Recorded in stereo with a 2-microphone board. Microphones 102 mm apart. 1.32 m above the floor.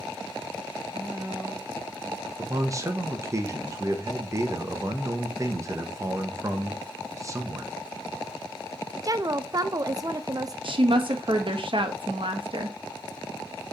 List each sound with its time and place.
0.9 s a woman speaking: 10° right (ahead or behind), 1.9 m; by 2.3 s 40° right (ahead or behind), 3 m
2.4 s a man speaking: 30° right (ahead or behind), 1.2 m
9.0 s a woman speaking: 35° right (ahead or behind), 0.5 m
10.6 s a woman speaking: 55° right (ahead or behind), 1.2 m